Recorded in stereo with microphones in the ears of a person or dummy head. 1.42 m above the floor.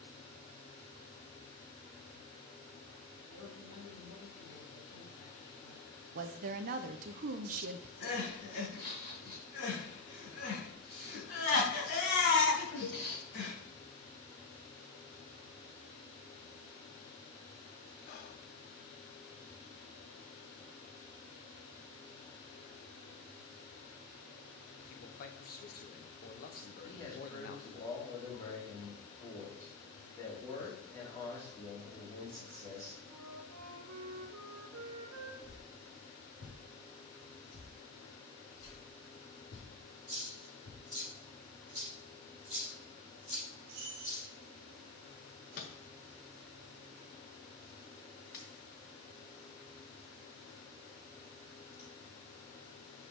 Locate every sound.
3.3 s a man speaking: 35° left (ahead or behind), 4.5 m
6.2 s a woman speaking: 45° right (ahead or behind), 0.6 m
8.0 s crying: 50° left (ahead or behind), 3 m
12.8 s a cowbell: 55° left (ahead or behind), 3 m
18.1 s whispering: 50° left (ahead or behind), 0.9 m
24.9 s a man speaking: 45° left (ahead or behind), 0.9 m
26.8 s a man speaking: 20° left (ahead or behind), 3 m
33.1 s a flute: 70° right (ahead or behind), 1.1 m
35.4 s a whoosh: 75° left (ahead or behind), 3.5 m
40.1 s a dropped coin: 40° left (ahead or behind), 4.5 m
43.7 s keys jangling: 65° right (ahead or behind), 1.7 m
45.6 s a microwave: 45° left (ahead or behind), 0.7 m
48.3 s a pop: 55° left (ahead or behind), 3 m